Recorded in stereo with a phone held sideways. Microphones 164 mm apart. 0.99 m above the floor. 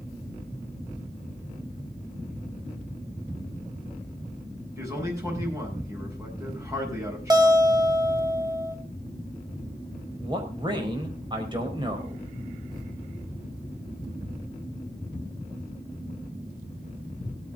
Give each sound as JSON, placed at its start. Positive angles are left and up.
{"t": 4.8, "sound": "a man speaking", "side_deg": -20, "distance_m": 7.0}
{"t": 7.3, "sound": "a guitar", "side_deg": -25, "distance_m": 3.5}
{"t": 10.2, "sound": "a man speaking", "side_deg": -30, "distance_m": 4.5}